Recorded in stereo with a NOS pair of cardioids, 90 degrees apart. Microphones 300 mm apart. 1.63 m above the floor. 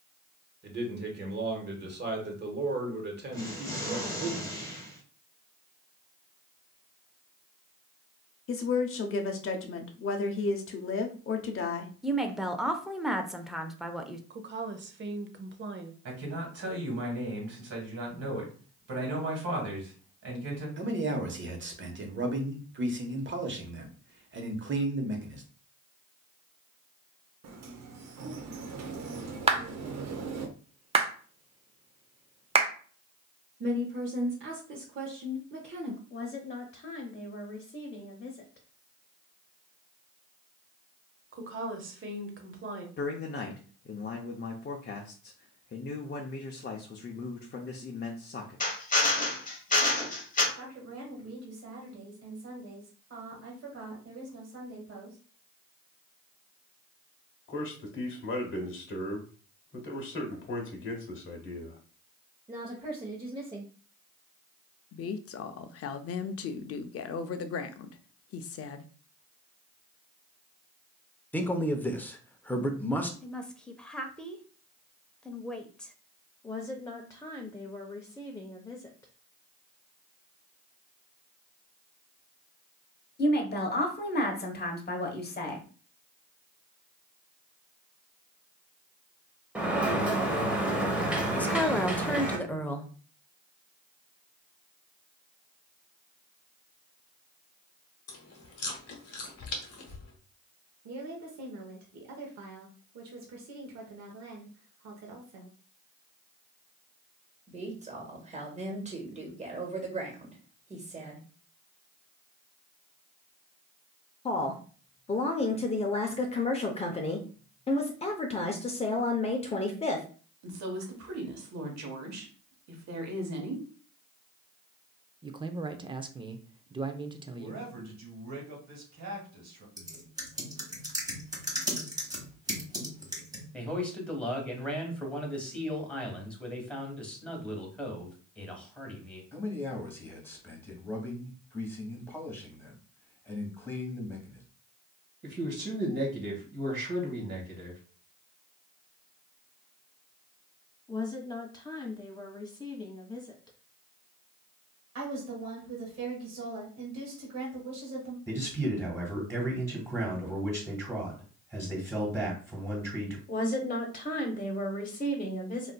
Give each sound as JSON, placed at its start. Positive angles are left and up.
{"t": 0.6, "sound": "a man speaking", "azimuth_deg": -40, "distance_m": 1.3}
{"t": 3.3, "sound": "an explosion", "azimuth_deg": 10, "distance_m": 1.2}
{"t": 8.5, "sound": "a woman speaking", "azimuth_deg": 45, "distance_m": 0.8}
{"t": 12.0, "sound": "a woman speaking", "azimuth_deg": 0, "distance_m": 0.6}
{"t": 14.3, "sound": "a woman speaking", "azimuth_deg": -40, "distance_m": 0.7}
{"t": 16.1, "sound": "a man speaking", "azimuth_deg": -65, "distance_m": 1.7}
{"t": 20.8, "sound": "a man speaking", "azimuth_deg": -40, "distance_m": 1.1}
{"t": 27.4, "sound": "a sliding door", "azimuth_deg": -65, "distance_m": 0.7}
{"t": 29.5, "sound": "a clap", "azimuth_deg": -20, "distance_m": 0.8}
{"t": 33.6, "sound": "a woman speaking", "azimuth_deg": -45, "distance_m": 0.8}
{"t": 36.1, "sound": "a woman speaking", "azimuth_deg": 35, "distance_m": 0.9}
{"t": 41.3, "sound": "a woman speaking", "azimuth_deg": -45, "distance_m": 1.2}
{"t": 43.0, "sound": "a man speaking", "azimuth_deg": 35, "distance_m": 0.6}
{"t": 48.6, "sound": "a drill", "azimuth_deg": 25, "distance_m": 1.0}
{"t": 50.6, "sound": "a woman speaking", "azimuth_deg": -65, "distance_m": 1.6}
{"t": 57.5, "sound": "a man speaking", "azimuth_deg": 40, "distance_m": 1.0}
{"t": 62.5, "sound": "a woman speaking", "azimuth_deg": -20, "distance_m": 0.9}
{"t": 64.9, "sound": "a woman speaking", "azimuth_deg": 55, "distance_m": 0.5}
{"t": 71.3, "sound": "a man speaking", "azimuth_deg": 5, "distance_m": 0.6}
{"t": 73.2, "sound": "a woman speaking", "azimuth_deg": 5, "distance_m": 0.7}
{"t": 76.4, "sound": "a woman speaking", "azimuth_deg": 10, "distance_m": 0.5}
{"t": 83.2, "sound": "a woman speaking", "azimuth_deg": 35, "distance_m": 1.1}
{"t": 89.5, "sound": "a sliding door", "azimuth_deg": -5, "distance_m": 0.9}
{"t": 91.4, "sound": "a woman speaking", "azimuth_deg": 5, "distance_m": 0.6}
{"t": 98.1, "sound": "chewing", "azimuth_deg": 60, "distance_m": 1.0}
{"t": 100.8, "sound": "a woman speaking", "azimuth_deg": -65, "distance_m": 0.9}
{"t": 107.5, "sound": "a woman speaking", "azimuth_deg": -25, "distance_m": 1.4}
{"t": 114.2, "sound": "a woman speaking", "azimuth_deg": 20, "distance_m": 0.6}
{"t": 120.4, "sound": "a woman speaking", "azimuth_deg": -65, "distance_m": 1.2}
{"t": 125.2, "sound": "a man speaking", "azimuth_deg": -15, "distance_m": 0.5}
{"t": 127.4, "sound": "a man speaking", "azimuth_deg": -70, "distance_m": 1.7}
{"t": 129.8, "sound": "typing on a keyboard", "azimuth_deg": -15, "distance_m": 1.3}
{"t": 133.5, "sound": "a man speaking", "azimuth_deg": 5, "distance_m": 1.4}
{"t": 139.3, "sound": "a man speaking", "azimuth_deg": 10, "distance_m": 1.3}
{"t": 145.2, "sound": "a man speaking", "azimuth_deg": -35, "distance_m": 1.5}
{"t": 150.9, "sound": "a woman speaking", "azimuth_deg": 15, "distance_m": 1.4}
{"t": 154.9, "sound": "a woman speaking", "azimuth_deg": -70, "distance_m": 1.6}
{"t": 158.3, "sound": "a man speaking", "azimuth_deg": -5, "distance_m": 1.8}
{"t": 163.3, "sound": "a woman speaking", "azimuth_deg": 30, "distance_m": 1.0}